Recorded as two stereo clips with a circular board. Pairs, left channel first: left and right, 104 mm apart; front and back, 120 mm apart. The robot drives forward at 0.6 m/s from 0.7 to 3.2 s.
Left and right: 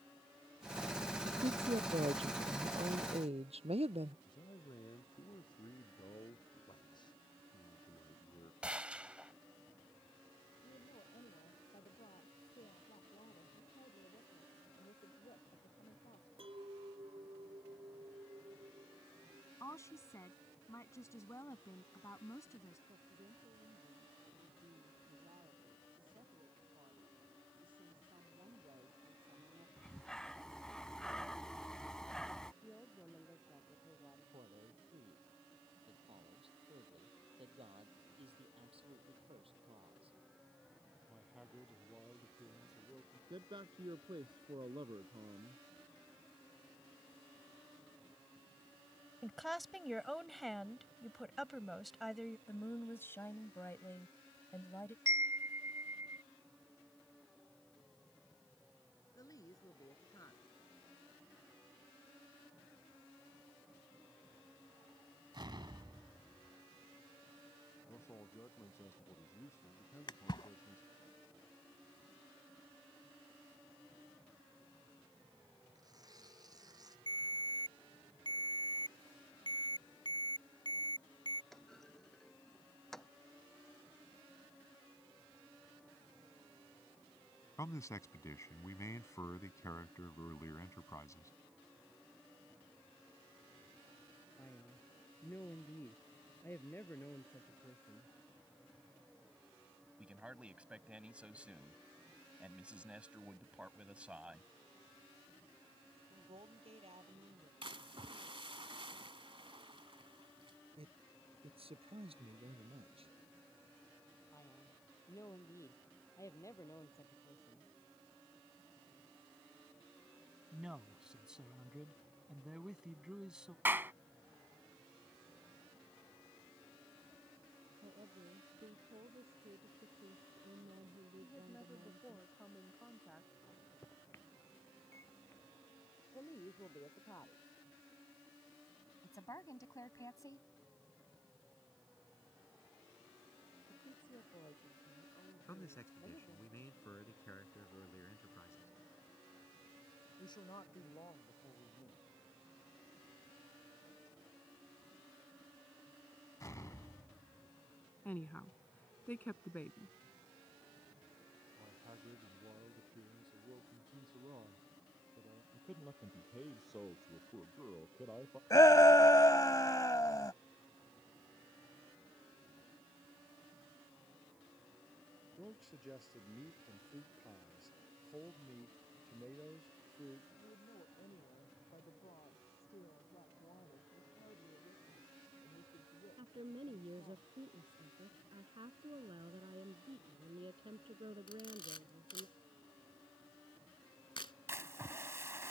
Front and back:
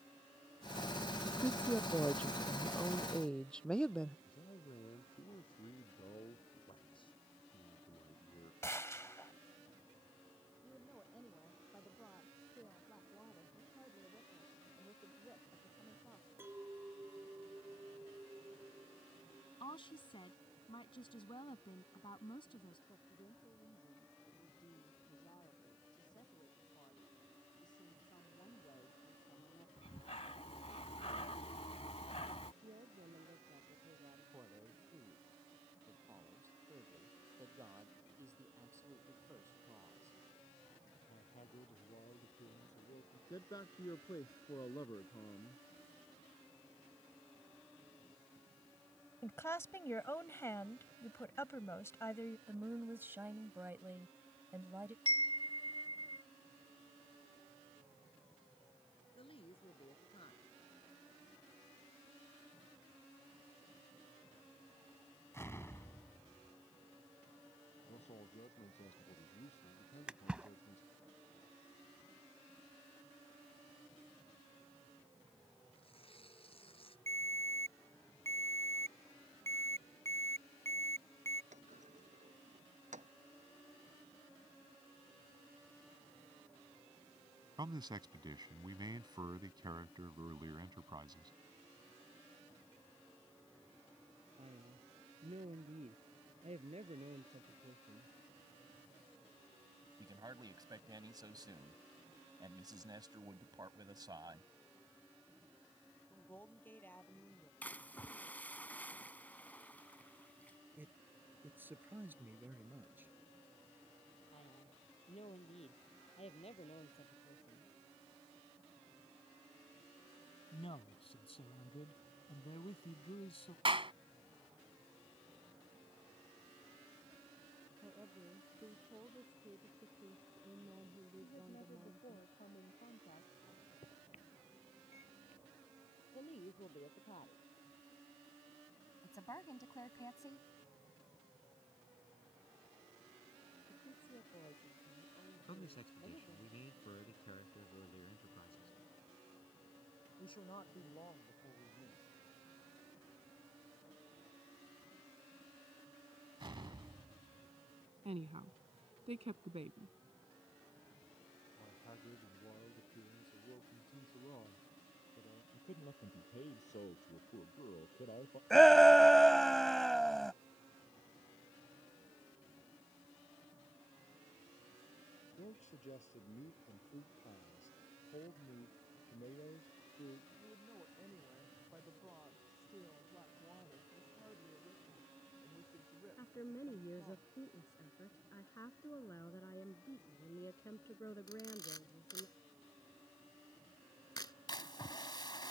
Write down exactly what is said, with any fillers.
Pizza Budget at my own age may have been. As I ran two or three dull flights into my work. You would know it anyway, by the broad, clear black water, with hardly a wetness, and with the drip of the summer frost. All she said might just as well have been about most of those books. The winter windows would be desirable to separate the parties, to sing some one way and some another. The old woman looked up at her right corner and breathed. It follows, thirdly, that God is the absolutely first cause. My haggard and wild appearance awoke. Get back to your place for a lover, Tom. In clasping your own hand, you put uppermost either the moon was shining brightly and lighted. The leaves were both cut. Thus all judgments as to what is useful depend upon judgments. From this expedition, we may infer the character of earlier enterprises. Uh, no, indeed. I have never known such a person. We can hardly expect any so soon, and Missus Nestor would depart with a sigh. From Golden Gate Avenue. It, it surprised me very much. I, uh, no, indeed. I have never known such a person. No, said Sir Andred, and therewith he drew his sword. However, being told as great as the priest and man who lived on the mountain before come in contact. The leaves will be at the cottage. It's a bargain, declared Patsy. From this expedition, we may infer the character of earlier enterprises. We shall not be long before we meet. Anyhow, they kept the baby. My haggard and wild appearance awoke in Tinsaron, but I, I couldn't let them behave so to a poor girl, could I? Ah! George suggested meat and fruit pies, cold meat, tomatoes, fruit. You would know it anyway, by the broad, still, black water, with hardly a witness, and with the drip. After many years of fruitless effort, I have to allow that I am beaten in the attempt to grow the grand roses in the...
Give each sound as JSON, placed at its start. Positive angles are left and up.
{"t": 1.2, "sound": "a woman speaking", "azimuth_deg": -75}
{"t": 4.2, "sound": "a man speaking", "azimuth_deg": 45}
{"t": 8.6, "sound": "a gunshot", "azimuth_deg": -25}
{"t": 10.6, "sound": "a woman speaking", "azimuth_deg": 85}
{"t": 16.4, "sound": "a clink", "azimuth_deg": -110}
{"t": 19.6, "sound": "a woman speaking", "azimuth_deg": 35}
{"t": 22.9, "sound": "a woman speaking", "azimuth_deg": -55}
{"t": 29.8, "sound": "breathing", "azimuth_deg": 5}
{"t": 32.6, "sound": "a woman speaking", "azimuth_deg": 175}
{"t": 34.3, "sound": "a man speaking", "azimuth_deg": -115}
{"t": 41.1, "sound": "a man speaking", "azimuth_deg": -5}
{"t": 43.3, "sound": "a man speaking", "azimuth_deg": -55}
{"t": 49.2, "sound": "a woman speaking", "azimuth_deg": 0}
{"t": 52.5, "sound": "a woman speaking", "azimuth_deg": 130}
{"t": 55.0, "sound": "a chime", "azimuth_deg": -150}
{"t": 59.1, "sound": "a woman speaking", "azimuth_deg": 35}
{"t": 65.3, "sound": "an explosion", "azimuth_deg": -65}
{"t": 67.9, "sound": "a man speaking", "azimuth_deg": 25}
{"t": 70.1, "sound": "a splash", "azimuth_deg": 100}
{"t": 75.8, "sound": "tearing paper", "azimuth_deg": -40}
{"t": 77.1, "sound": "a ringtone", "azimuth_deg": 60}
{"t": 81.5, "sound": "a clunk", "azimuth_deg": 175}
{"t": 87.6, "sound": "a man speaking", "azimuth_deg": 140}
{"t": 94.4, "sound": "a man speaking", "azimuth_deg": 160}
{"t": 100.0, "sound": "a man speaking", "azimuth_deg": -160}
{"t": 106.1, "sound": "a woman speaking", "azimuth_deg": -75}
{"t": 107.6, "sound": "a splash", "azimuth_deg": -75}
{"t": 110.8, "sound": "a man speaking", "azimuth_deg": -105}
{"t": 114.3, "sound": "a man speaking", "azimuth_deg": 30}
{"t": 120.5, "sound": "a man speaking", "azimuth_deg": -10}
{"t": 123.7, "sound": "a clap", "azimuth_deg": -155}
{"t": 127.8, "sound": "a woman speaking", "azimuth_deg": -105}
{"t": 131.2, "sound": "a woman speaking", "azimuth_deg": 0}
{"t": 133.4, "sound": "a microwave", "azimuth_deg": 25}
{"t": 136.1, "sound": "a woman speaking", "azimuth_deg": 25}
{"t": 139.0, "sound": "a woman speaking", "azimuth_deg": 50}
{"t": 143.7, "sound": "a woman speaking", "azimuth_deg": 45}
{"t": 145.5, "sound": "a man speaking", "azimuth_deg": 25}
{"t": 150.2, "sound": "a man speaking", "azimuth_deg": 45}
{"t": 156.4, "sound": "an explosion", "azimuth_deg": 140}
{"t": 158.1, "sound": "a woman speaking", "azimuth_deg": 160}
{"t": 161.6, "sound": "a man speaking", "azimuth_deg": -50}
{"t": 165.5, "sound": "a man speaking", "azimuth_deg": 0}
{"t": 168.5, "sound": "a shout", "azimuth_deg": 85}
{"t": 175.4, "sound": "a man speaking", "azimuth_deg": 0}
{"t": 180.4, "sound": "a woman speaking", "azimuth_deg": 95}
{"t": 186.2, "sound": "a woman speaking", "azimuth_deg": -60}
{"t": 191.3, "sound": "a camera shutter", "azimuth_deg": 55}
{"t": 194.5, "sound": "a splash", "azimuth_deg": -35}